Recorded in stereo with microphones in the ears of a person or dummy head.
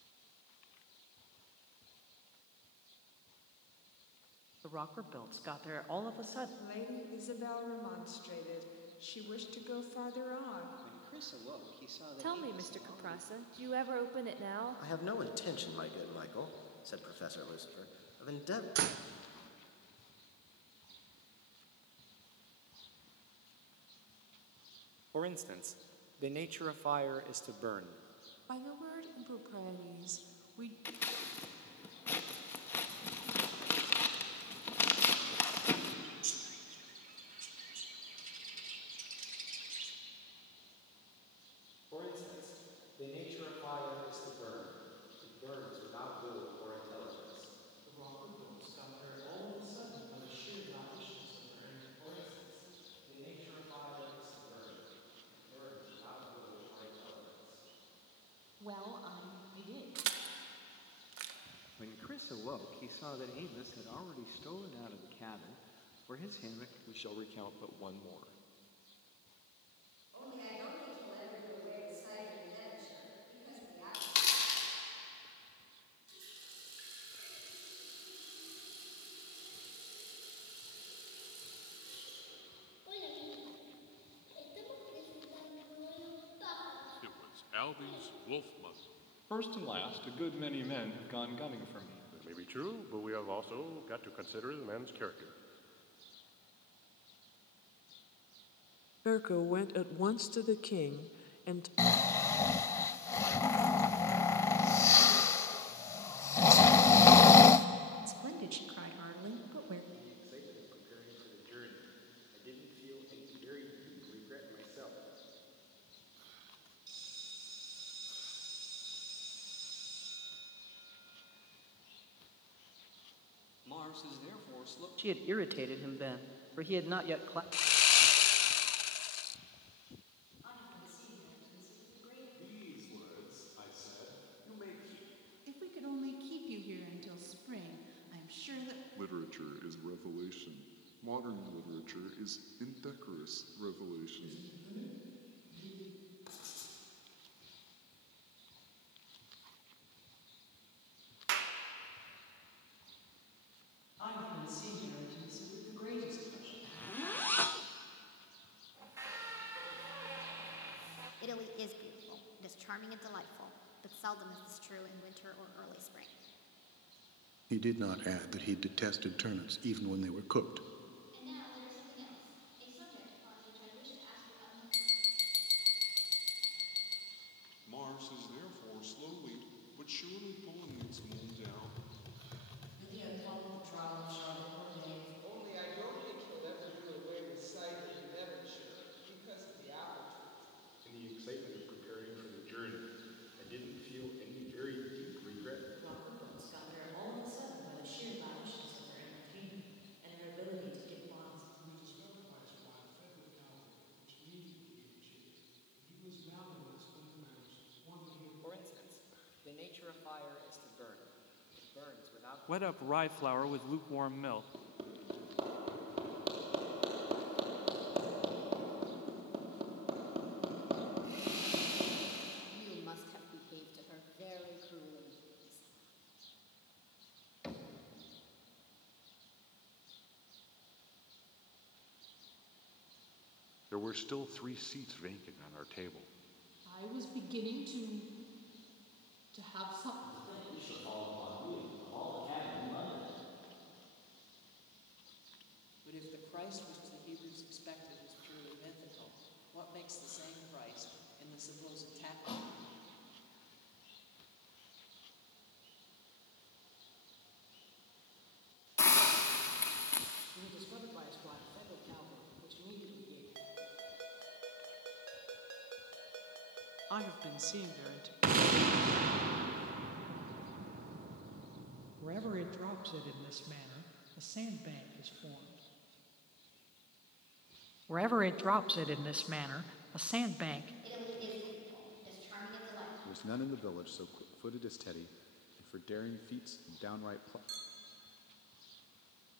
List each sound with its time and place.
4.6 s a woman speaking: 10° right (ahead or behind), 1.1 m
6.6 s a woman speaking: 75° left (ahead or behind), 2.5 m
10.8 s a man speaking: 30° right (ahead or behind), 2 m
12.2 s a woman speaking: 50° right (ahead or behind), 0.6 m
14.8 s a man speaking: 80° left, 1.6 m
18.8 s a door slam: 45° right (ahead or behind), 0.5 m
25.1 s a man speaking: 40° right (ahead or behind), 0.5 m
28.5 s a woman speaking: 65° right (ahead or behind), 1.3 m
30.9 s scissors: 15° left (ahead or behind), 1.5 m
36.0 s a bird: 40° right (ahead or behind), 1.2 m
41.9 s a man speaking: 20° left (ahead or behind), 5.5 m
47.9 s a woman speaking: 35° right (ahead or behind), 6 m
52.0 s a man speaking: 20° right (ahead or behind), 9.5 m
58.6 s a woman speaking: 25° right (ahead or behind), 2.5 m
60.0 s crushing: 75° right (ahead or behind), 1.6 m
61.8 s a man speaking: 15° left (ahead or behind), 1.0 m
66.9 s a man speaking: 30° left (ahead or behind), 1.0 m
70.1 s a woman speaking: 85° right, 7 m
73.6 s a crack: 65° left (ahead or behind), 5 m
76.1 s a running tap: 75° right (ahead or behind), 8 m
82.9 s a child speaking: 60° left (ahead or behind), 5.5 m
87.0 s a man speaking: 75° left (ahead or behind), 0.9 m
89.3 s a man speaking: 15° left (ahead or behind), 2 m
92.1 s a man speaking: 10° right (ahead or behind), 1.0 m
99.0 s a woman speaking: 45° left (ahead or behind), 0.5 m
101.8 s snoring: 20° left (ahead or behind), 0.6 m
108.1 s a woman speaking: 80° right, 2 m
109.9 s a man speaking: 10° right (ahead or behind), 4 m
116.9 s a bell: 20° right (ahead or behind), 5 m
123.7 s a man speaking: 40° left (ahead or behind), 2.5 m
125.0 s a man speaking: 10° right (ahead or behind), 1.0 m
127.5 s sawing: 70° left (ahead or behind), 0.6 m
130.4 s a woman speaking: 45° left (ahead or behind), 9 m
132.3 s a man speaking: 80° left, 3.5 m
135.5 s a woman speaking: 55° right (ahead or behind), 1.6 m
138.9 s a man speaking: 60° right (ahead or behind), 0.9 m
144.2 s a man speaking: 80° right, 8 m
146.3 s writing: 70° left (ahead or behind), 4.5 m
151.3 s a clap: 60° right (ahead or behind), 1.1 m
154.0 s a woman speaking: 45° left (ahead or behind), 9 m
156.6 s a zipper: 10° left (ahead or behind), 0.6 m
158.7 s a squeak: 10° right (ahead or behind), 1.2 m
161.2 s a woman speaking: 65° left (ahead or behind), 1.4 m
167.5 s a man speaking: 55° right (ahead or behind), 0.8 m
171.1 s a woman speaking: 25° right (ahead or behind), 6 m
174.7 s tapping: 25° left (ahead or behind), 2 m
177.7 s a man speaking: 50° left (ahead or behind), 2.5 m
180.7 s tapping: 30° left (ahead or behind), 2.5 m
182.8 s a woman speaking: 85° left, 9 m
185.2 s a woman speaking: 35° right (ahead or behind), 6 m
190.8 s a man speaking: 5° left (ahead or behind), 4.5 m
195.7 s a woman speaking: 45° right (ahead or behind), 6 m
201.6 s a man speaking: 40° right (ahead or behind), 8.5 m
208.4 s a man speaking: 15° left (ahead or behind), 3 m
212.5 s a man speaking: 45° left (ahead or behind), 0.5 m
214.5 s hammering: 30° right (ahead or behind), 3 m
221.0 s sawing: 15° right (ahead or behind), 5.5 m
222.5 s a woman speaking: 25° left (ahead or behind), 2.5 m
227.4 s knocking: 5° left (ahead or behind), 2.0 m
233.7 s a man speaking: 5° left (ahead or behind), 0.9 m
236.7 s a woman speaking: 25° right (ahead or behind), 2.5 m
240.0 s a man speaking: 30° left (ahead or behind), 5 m
245.8 s a woman speaking: 60° left (ahead or behind), 3.5 m
252.2 s a thud: 40° left (ahead or behind), 2.5 m
258.8 s a hiss: 15° left (ahead or behind), 1.6 m
260.4 s a man speaking: 25° right (ahead or behind), 3 m
263.4 s a ringtone: 70° right (ahead or behind), 2.5 m
266.9 s a woman speaking: 65° right (ahead or behind), 1.1 m
268.2 s an explosion: 45° right (ahead or behind), 1.3 m
272.0 s a man speaking: 40° right (ahead or behind), 1.1 m
277.9 s a man speaking: 5° right (ahead or behind), 0.7 m
280.8 s a woman speaking: 25° right (ahead or behind), 10 m
283.1 s a man speaking: 75° left (ahead or behind), 0.7 m
287.5 s a clink: 75° right (ahead or behind), 3 m